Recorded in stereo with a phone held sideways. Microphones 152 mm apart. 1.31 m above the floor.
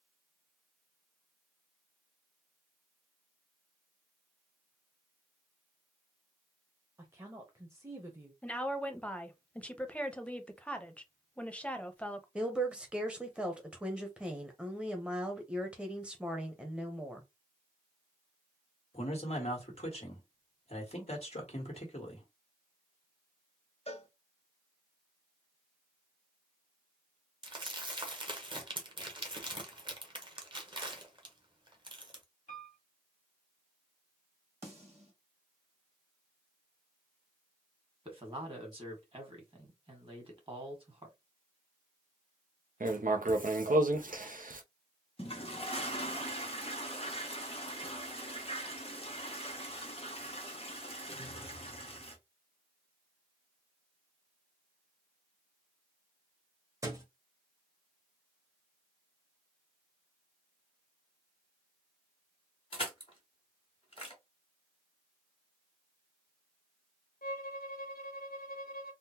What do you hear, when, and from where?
7.0 s a woman speaking: 20° right (ahead or behind), 0.8 m
8.4 s a woman speaking: 10° left (ahead or behind), 0.6 m
12.3 s a woman speaking: 5° right (ahead or behind), 0.7 m
18.9 s a man speaking: 45° left (ahead or behind), 1.3 m
23.9 s a cowbell: 45° left (ahead or behind), 0.7 m
27.4 s crumpling: 30° right (ahead or behind), 0.8 m
32.5 s a piano: 60° left (ahead or behind), 1.1 m
34.6 s a snare drum: 45° right (ahead or behind), 1.7 m
38.0 s a man speaking: 40° right (ahead or behind), 1.6 m
42.8 s writing: 65° right (ahead or behind), 0.5 m
45.2 s a toilet flushing: 40° left (ahead or behind), 0.8 m
56.8 s a thud: 20° right (ahead or behind), 1.3 m
62.7 s crushing: 40° left (ahead or behind), 1.7 m
67.2 s a violin: 80° left, 0.7 m